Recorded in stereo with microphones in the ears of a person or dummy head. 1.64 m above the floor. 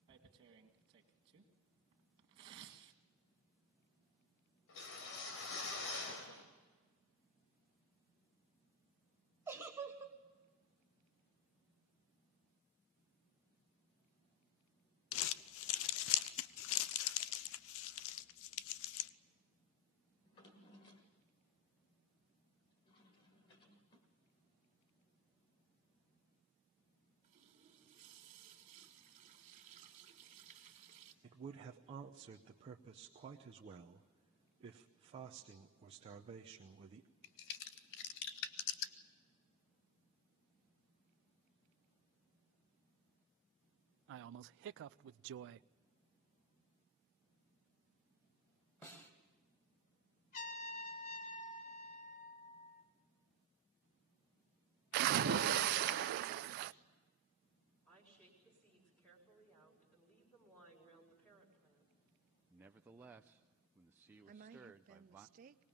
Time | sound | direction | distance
0.1 | tearing paper | 35° right (ahead or behind) | 2 m
4.7 | a whoosh | 65° left (ahead or behind) | 3.5 m
9.5 | a giggle | 10° right (ahead or behind) | 1.7 m
15.1 | crumpling | 80° left | 0.9 m
20.2 | a drawer | 25° left (ahead or behind) | 1.7 m
27.2 | a running tap | 40° right (ahead or behind) | 3.5 m
31.2 | a man speaking | 35° right (ahead or behind) | 0.9 m
37.2 | a crack | 60° left (ahead or behind) | 1.0 m
44.1 | a man speaking | 70° right (ahead or behind) | 0.5 m
48.8 | a snare drum | 10° left (ahead or behind) | 2.5 m
50.3 | a trumpet | 45° left (ahead or behind) | 2 m
54.9 | a splash | 50° right (ahead or behind) | 0.6 m
57.9 | a woman speaking | 10° left (ahead or behind) | 5.5 m
62.5 | a man speaking | 10° right (ahead or behind) | 0.5 m
64.3 | a woman speaking | 45° right (ahead or behind) | 0.7 m